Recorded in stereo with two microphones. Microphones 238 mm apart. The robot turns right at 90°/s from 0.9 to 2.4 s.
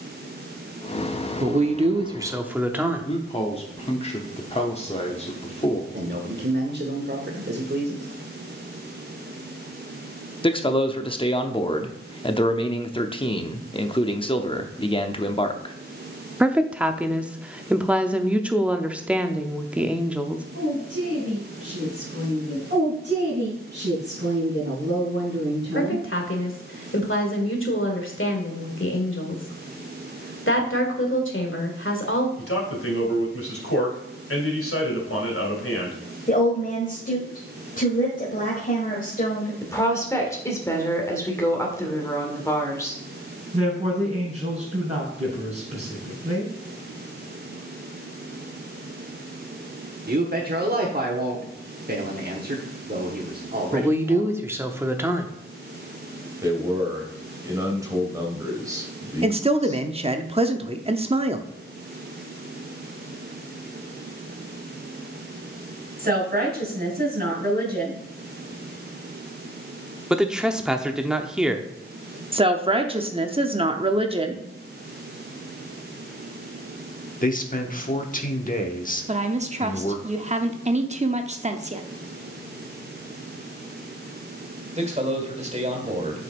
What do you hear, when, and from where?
1.4 s a man speaking: 25° right (ahead or behind), 0.9 m; by 3.1 s 5° right (ahead or behind), 0.9 m
3.0 s a man speaking: 25° left (ahead or behind), 1.0 m
5.9 s a man speaking: 45° right (ahead or behind), 1.2 m
10.4 s a man speaking: 20° left (ahead or behind), 0.7 m
16.4 s a woman speaking: 5° right (ahead or behind), 0.7 m
20.5 s a woman speaking: 55° right (ahead or behind), 4.5 m
22.7 s a woman speaking: 45° right (ahead or behind), 4 m
25.8 s a woman speaking: 55° left (ahead or behind), 1.8 m
32.4 s a man speaking: 65° left (ahead or behind), 2.5 m
36.3 s a woman speaking: 35° left (ahead or behind), 2 m
39.6 s a woman speaking: 10° left (ahead or behind), 1.8 m
43.5 s a man speaking: 30° right (ahead or behind), 4 m
50.1 s a man speaking: 40° right (ahead or behind), 1.1 m
53.7 s a man speaking: 10° right (ahead or behind), 0.9 m
56.4 s a man speaking: 15° right (ahead or behind), 2.5 m
59.2 s a man speaking: 25° right (ahead or behind), 0.7 m
66.0 s a woman speaking: 40° right (ahead or behind), 3 m
70.1 s a man speaking: 5° right (ahead or behind), 0.8 m
72.3 s a woman speaking: 25° right (ahead or behind), 0.8 m
77.2 s a man speaking: 35° left (ahead or behind), 1.0 m
79.1 s a woman speaking: 30° right (ahead or behind), 0.7 m
84.8 s a man speaking: 30° right (ahead or behind), 1.7 m